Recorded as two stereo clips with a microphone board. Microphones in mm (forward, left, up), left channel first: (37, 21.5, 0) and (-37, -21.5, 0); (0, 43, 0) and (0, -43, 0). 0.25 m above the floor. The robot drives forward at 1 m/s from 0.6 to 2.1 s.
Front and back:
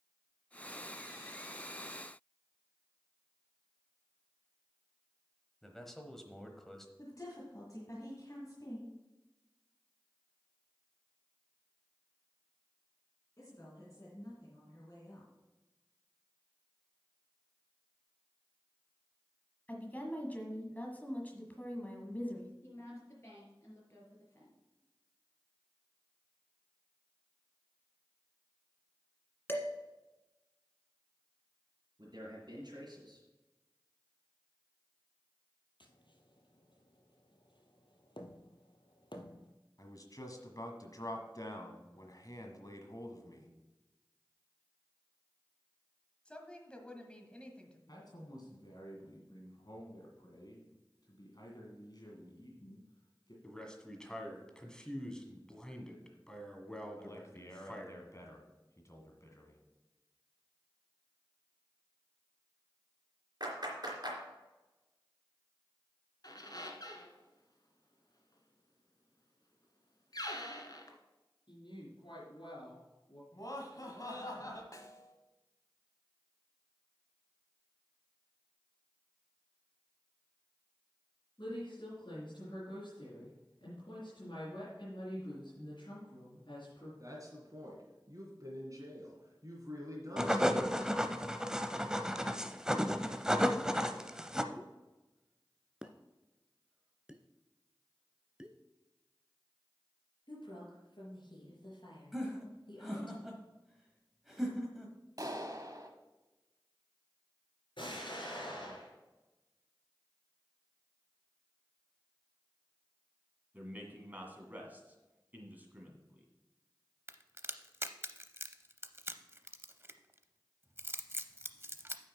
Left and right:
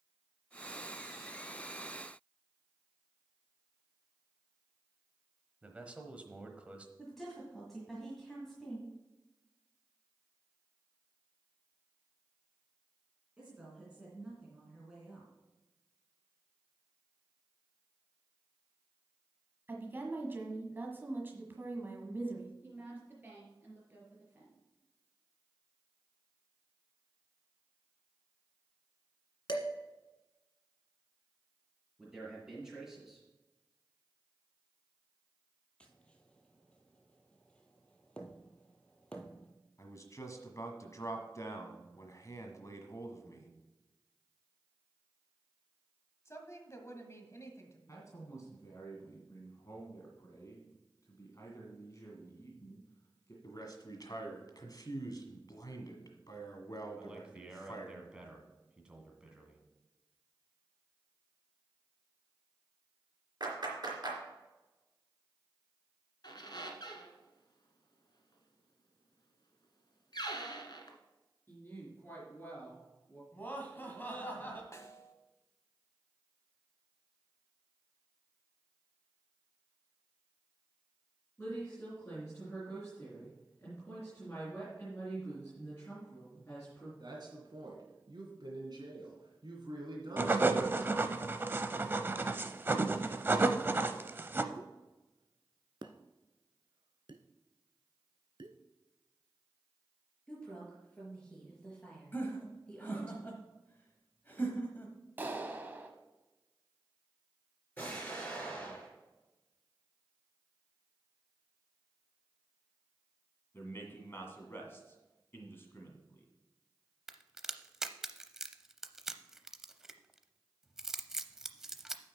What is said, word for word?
The vessel was moored close. with difficulty, but he can speak. Isabel had said nothing on her way up. I began my journey not so much deploring my own misery. He mounted the bank and looked over the fen. Would there have been traces? I was just about to drop down when a hand laid hold of me. Something that wouldn't mean anything to me. Bats almost invariably bring home their prey to be either leisurely eaten, get the rest retired, confused and blinded by our well. I like the air out there better, he told her bitterly. He knew quite well what... What? Liddy still clings to her ghost theory and points to my wet and muddy boots in the trunk room as proof. That's the point. You've been in jail. You've really done it. Who broke from the heat of the fire? The autumn. They're making mass arrests indiscriminately.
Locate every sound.
5.6 s a man speaking: 45° right, 1.1 m
7.0 s a woman speaking: 5° left, 2 m
13.4 s a woman speaking: 10° right, 2.5 m
19.7 s a woman speaking: 35° right, 1.5 m
22.6 s a woman speaking: 25° right, 4 m
29.5 s dishes clattering: 95° left, 1.7 m
32.0 s a man speaking: 170° right, 3 m
35.8 s tapping: 10° left, 1.1 m
39.8 s a man speaking: 55° left, 1.4 m
46.2 s a woman speaking: 100° left, 1.4 m
47.9 s a man speaking: 45° left, 2 m
53.4 s a man speaking: 110° left, 1.6 m
57.0 s a man speaking: 15° right, 2 m
63.4 s a clap: 120° right, 3 m
66.2 s a squeak: 65° left, 1.3 m
71.5 s a woman speaking: 25° left, 3.5 m
73.3 s laughter: 30° left, 1.7 m
74.7 s a snare drum: 55° left, 1.0 m
81.4 s a woman speaking: 25° left, 3.5 m
87.0 s a man speaking: 110° right, 2.5 m
90.2 s writing: 75° right, 0.6 m
94.5 s a pop: 70° right, 0.8 m
100.3 s a woman speaking: 10° left, 4 m
102.1 s laughter: 125° left, 1.2 m
105.2 s a clap: 145° right, 1.0 m
107.8 s an explosion: 20° left, 5 m
113.5 s a man speaking: 145° left, 1.8 m
117.1 s a crack: 170° right, 0.6 m